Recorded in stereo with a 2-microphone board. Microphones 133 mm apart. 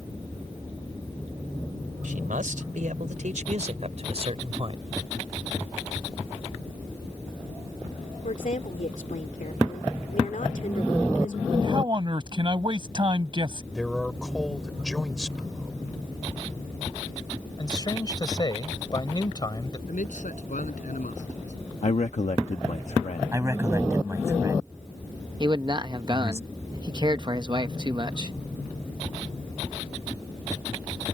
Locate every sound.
2.0 s a man speaking: 80° right; by 4.8 s 40° right (ahead or behind)
8.2 s a woman speaking: 70° left (ahead or behind)
11.5 s a man speaking: 35° right (ahead or behind)
13.7 s a man speaking: 5° left (ahead or behind)
17.6 s a man speaking: 35° left (ahead or behind)
19.9 s a man speaking: 80° left
21.8 s a man speaking: 60° left (ahead or behind)
23.3 s a man speaking: 20° right (ahead or behind)
25.4 s a man speaking: 35° right (ahead or behind)